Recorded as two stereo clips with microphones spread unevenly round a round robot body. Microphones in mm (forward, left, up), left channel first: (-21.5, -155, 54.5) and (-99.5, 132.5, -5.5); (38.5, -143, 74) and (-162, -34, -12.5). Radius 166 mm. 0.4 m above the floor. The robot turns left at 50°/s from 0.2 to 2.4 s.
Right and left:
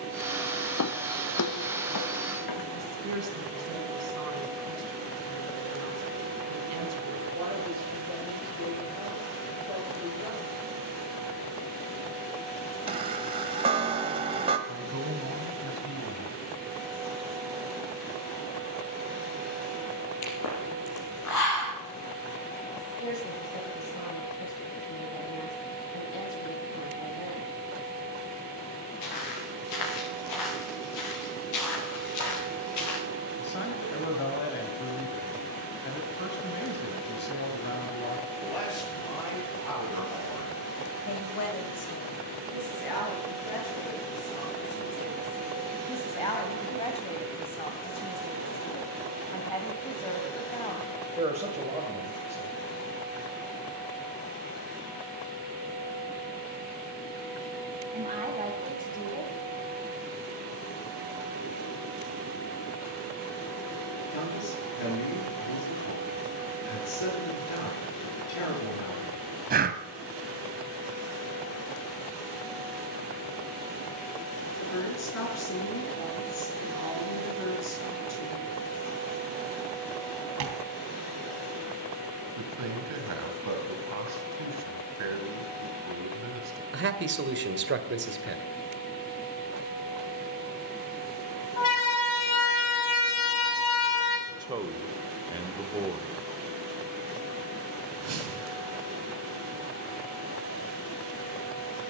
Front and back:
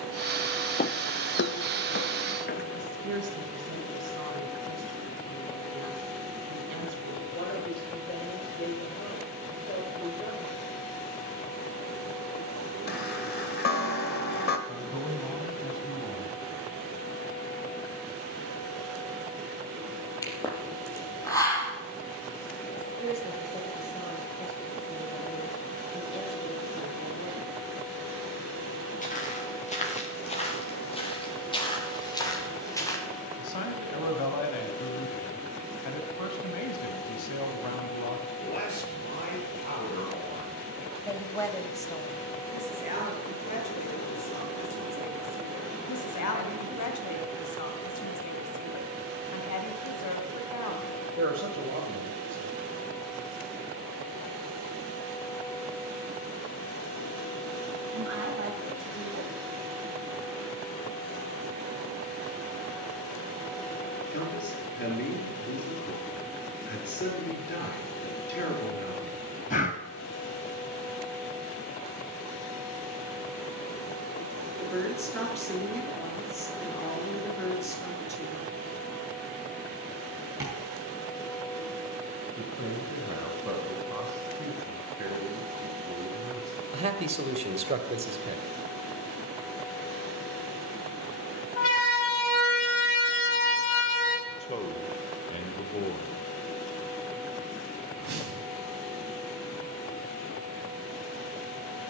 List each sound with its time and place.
0.8 s footsteps: 60° right, 0.7 m; by 2.6 s 65° right, 2.0 m
2.7 s a woman speaking: 130° left, 4 m
7.3 s a woman speaking: 75° right, 9 m
12.9 s a chime: 35° left, 0.9 m
14.7 s a man speaking: 60° left, 2 m
20.2 s a pop: 105° right, 5 m
22.7 s a woman speaking: 95° right, 10 m
29.0 s footsteps: 85° right, 6.5 m; by 33.0 s 105° right, 6 m
33.4 s a man speaking: 10° right, 2.5 m
38.4 s a man speaking: 75° right, 9 m
41.0 s a woman speaking: 115° right, 3 m
42.5 s a woman speaking: 85° right, 8 m
45.9 s a woman speaking: straight ahead, 2.5 m
51.2 s a man speaking: straight behind, 2.5 m
57.9 s a woman speaking: 170° left, 2.5 m
64.1 s a man speaking: 75° right, 8 m
69.5 s breathing: 40° left, 0.6 m
74.6 s a woman speaking: 110° right, 7 m
80.4 s tapping: 80° left, 3 m
82.4 s a man speaking: 85° left, 2.5 m
86.7 s a man speaking: 125° left, 1.6 m
91.6 s a siren: 40° right, 4.5 m; by 94.2 s 75° right, 5 m
94.3 s a man speaking: 50° left, 0.9 m
98.0 s a whoosh: 125° left, 3.5 m